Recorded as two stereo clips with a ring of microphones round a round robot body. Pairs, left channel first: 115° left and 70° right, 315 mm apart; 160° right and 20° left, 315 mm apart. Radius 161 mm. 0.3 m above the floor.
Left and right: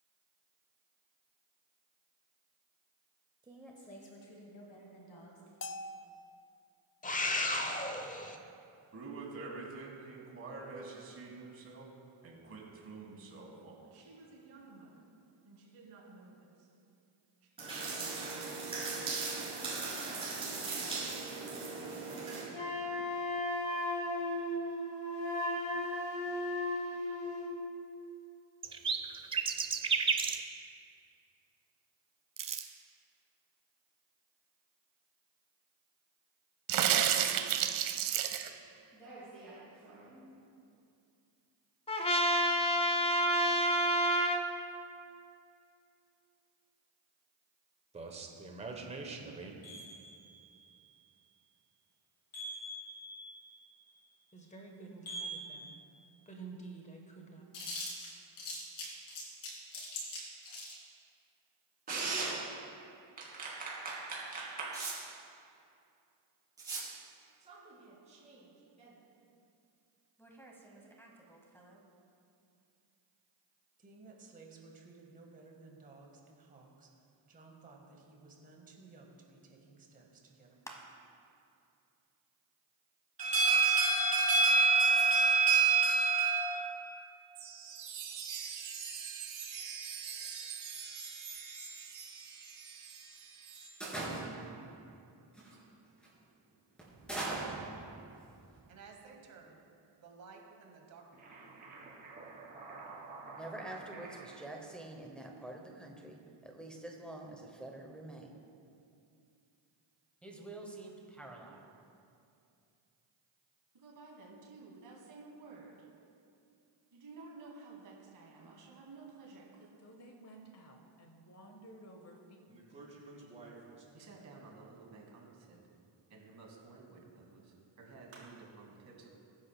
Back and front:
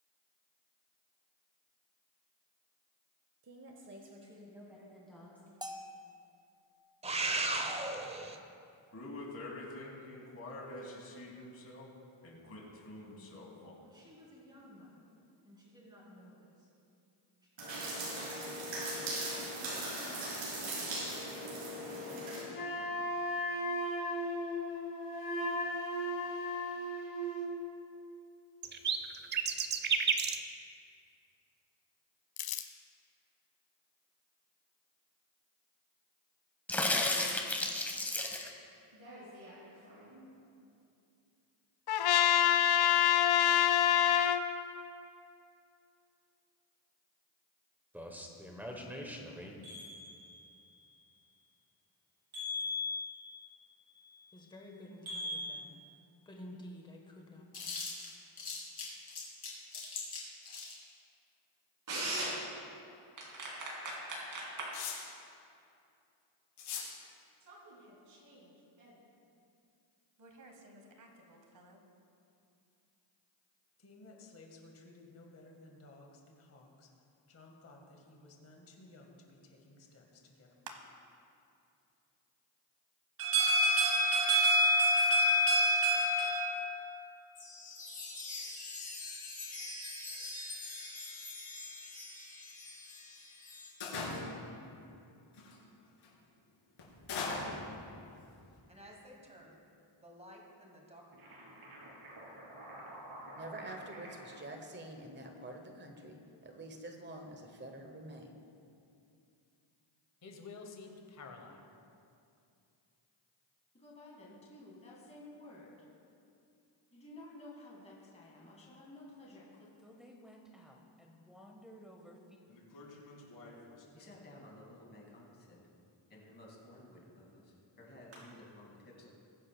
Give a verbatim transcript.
Thinking that slaves were treated no better than dogs. Through with everything, he inquired as he seated himself, and Quentin threw himself on it. She was a young knight, and she did not know this. There's the apple for you. Thus, the imagination of eight is very good and kind of them, but indeed I could not. Something had changed Bennet. Lord Harrison was an active old fellow. Seeing that slaves were treated no better than dogs and hogs, John thought that he was none too young to be taking steps to get up. And as they turned, the light and the darkness. Never afterwards was Jack seen in that part of the country, at least as long as a fetter remained. His will seemed parallel. You go by them, too, without saying a word. You do not know how vexed I am. I shall have no pleasure at Clifton. So they went out and wandered over feet. The clergyman's wife was... He sat down on the little bank opposite, and her most languid pose, her head leaned upon the tips of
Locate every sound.
3.4 s a woman speaking: 5° left, 1.1 m; by 5.5 s 120° left, 3 m
5.6 s a bell: 95° left, 0.6 m
7.0 s a scream: 75° left, 0.9 m
8.9 s a man speaking: 115° right, 3 m
13.8 s a woman speaking: 55° right, 4 m
17.6 s dripping: 5° left, 5.5 m
22.5 s a flute: 170° left, 4 m
28.6 s a bird: 5° right, 0.7 m
32.4 s crumpling: 140° right, 0.9 m
36.7 s a crack: 75° right, 1.0 m
38.9 s a woman speaking: 25° left, 5 m
41.9 s a trumpet: 175° right, 0.7 m
47.9 s a man speaking: 50° right, 1.3 m
49.6 s a chime: 70° left, 5 m
54.3 s a woman speaking: 145° left, 1.5 m
57.5 s chewing: 140° left, 4 m
61.9 s a drill: 5° right, 5 m
63.2 s a clap: 5° right, 3 m
64.7 s tearing paper: 145° right, 4.5 m
67.4 s a woman speaking: straight ahead, 3.5 m
70.2 s a woman speaking: 30° left, 1.8 m
73.8 s a woman speaking: 125° right, 2 m
80.7 s crushing: 30° left, 1.3 m
83.2 s an alarm: straight ahead, 4 m
87.3 s a chime: 95° right, 3 m
93.8 s a door slam: 160° right, 4 m
98.7 s a woman speaking: 45° right, 1.9 m
101.1 s boiling: straight ahead, 3 m
103.4 s a woman speaking: 30° left, 1.3 m
110.2 s a man speaking: 160° right, 1.6 m
113.8 s a woman speaking: 90° right, 2.5 m
119.8 s a woman speaking: 110° left, 1.2 m
122.5 s a man speaking: 135° right, 4 m
123.9 s a man speaking: 100° right, 3 m
128.1 s crushing: 25° right, 5 m